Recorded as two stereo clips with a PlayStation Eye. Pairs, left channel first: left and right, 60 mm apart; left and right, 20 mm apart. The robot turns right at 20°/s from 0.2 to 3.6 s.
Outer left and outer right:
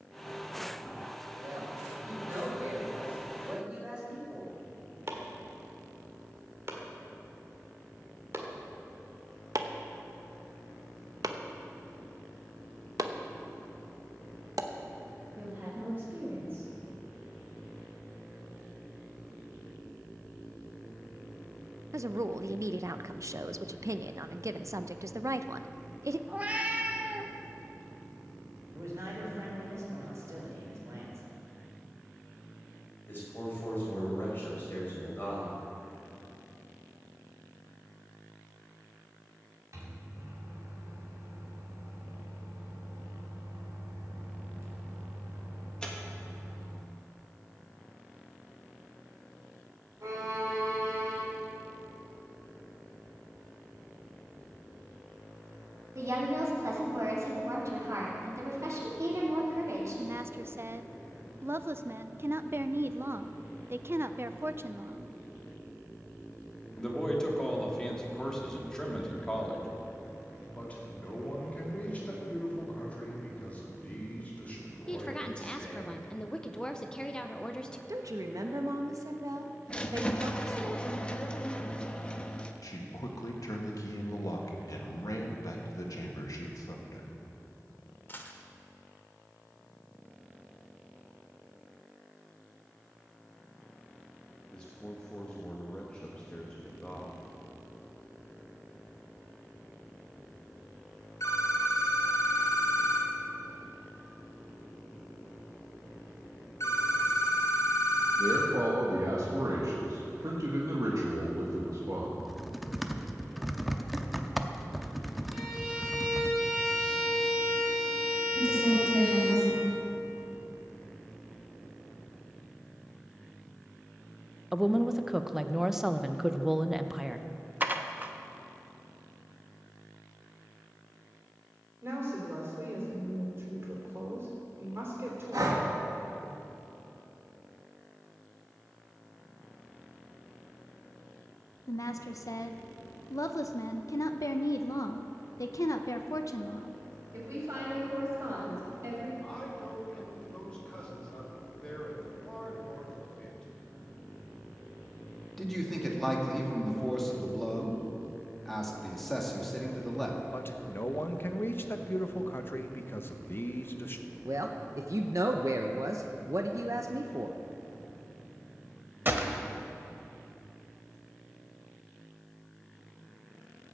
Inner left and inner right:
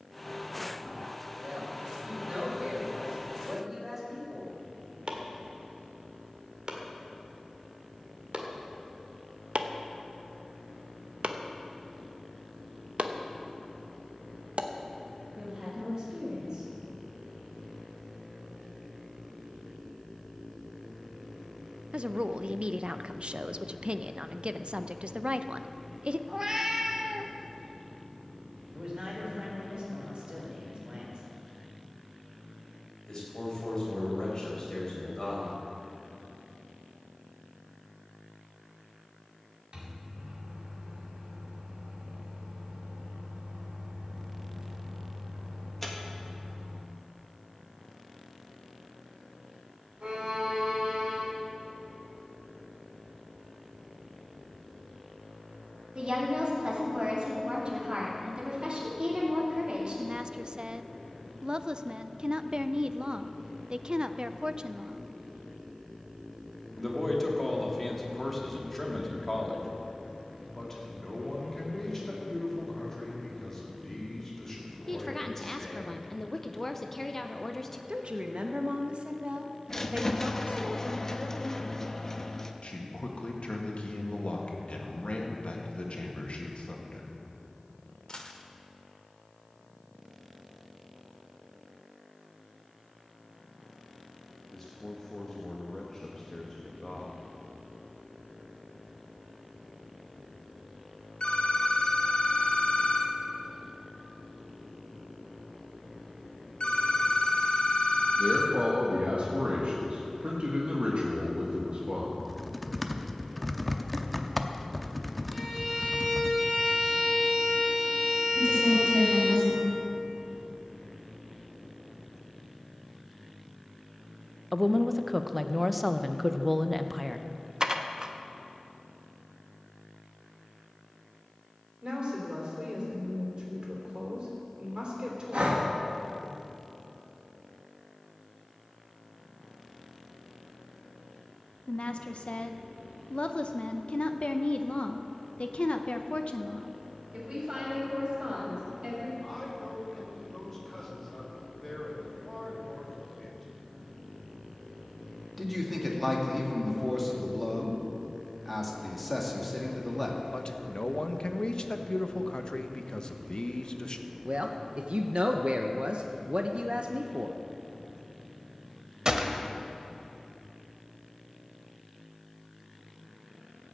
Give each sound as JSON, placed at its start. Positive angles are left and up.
{"t": 1.4, "sound": "a man speaking", "azimuth_deg": -60, "distance_m": 4.0}
{"t": 5.1, "sound": "chopping", "side_deg": -45, "distance_m": 1.7}
{"t": 9.6, "sound": "chopping", "side_deg": -80, "distance_m": 0.8}
{"t": 15.4, "sound": "a woman speaking", "side_deg": -35, "distance_m": 2.0}
{"t": 21.9, "sound": "a woman speaking", "side_deg": -60, "distance_m": 0.5}
{"t": 26.3, "sound": "a cat meowing", "side_deg": -25, "distance_m": 1.0}
{"t": 28.7, "sound": "a man speaking", "side_deg": -60, "distance_m": 4.0}
{"t": 33.1, "sound": "a man speaking", "side_deg": 35, "distance_m": 4.5}
{"t": 39.7, "sound": "a microwave", "side_deg": -55, "distance_m": 2.5}
{"t": 45.8, "sound": "tearing paper", "side_deg": 15, "distance_m": 1.6}
{"t": 50.0, "sound": "a violin", "side_deg": -60, "distance_m": 5.0}
{"t": 56.0, "sound": "a woman speaking", "side_deg": -60, "distance_m": 3.0}
{"t": 60.0, "sound": "a woman speaking", "side_deg": -45, "distance_m": 0.5}
{"t": 66.8, "sound": "a man speaking", "side_deg": 10, "distance_m": 2.0}
{"t": 70.5, "sound": "a man speaking", "side_deg": 25, "distance_m": 2.5}
{"t": 74.9, "sound": "a woman speaking", "side_deg": 15, "distance_m": 0.7}
{"t": 77.9, "sound": "a woman speaking", "side_deg": -70, "distance_m": 1.0}
{"t": 79.7, "sound": "a squeak", "side_deg": 20, "distance_m": 0.7}
{"t": 82.6, "sound": "a man speaking", "side_deg": 75, "distance_m": 1.8}
{"t": 88.1, "sound": "a dropped coin", "side_deg": 35, "distance_m": 1.2}
{"t": 94.5, "sound": "a man speaking", "side_deg": 20, "distance_m": 1.2}
{"t": 101.2, "sound": "a phone ringing", "side_deg": 65, "distance_m": 1.4}
{"t": 108.2, "sound": "a man speaking", "side_deg": -70, "distance_m": 1.5}
{"t": 112.2, "sound": "typing on a keyboard", "side_deg": 0, "distance_m": 0.6}
{"t": 115.3, "sound": "a violin", "side_deg": -15, "distance_m": 5.0}
{"t": 118.3, "sound": "a woman speaking", "side_deg": 45, "distance_m": 5.5}
{"t": 124.5, "sound": "a woman speaking", "side_deg": -10, "distance_m": 0.7}
{"t": 127.6, "sound": "dishes clattering", "side_deg": -30, "distance_m": 0.7}
{"t": 131.8, "sound": "a woman speaking", "side_deg": -45, "distance_m": 3.5}
{"t": 135.3, "sound": "breathing", "side_deg": -75, "distance_m": 1.7}
{"t": 141.7, "sound": "a woman speaking", "side_deg": 65, "distance_m": 0.5}
{"t": 147.1, "sound": "a woman speaking", "side_deg": -55, "distance_m": 5.0}
{"t": 149.2, "sound": "a man speaking", "side_deg": 15, "distance_m": 2.5}
{"t": 155.4, "sound": "a man speaking", "side_deg": 5, "distance_m": 2.0}
{"t": 160.3, "sound": "a man speaking", "side_deg": 40, "distance_m": 0.9}
{"t": 164.2, "sound": "a man speaking", "side_deg": -60, "distance_m": 0.7}
{"t": 169.1, "sound": "a gunshot", "side_deg": -35, "distance_m": 1.1}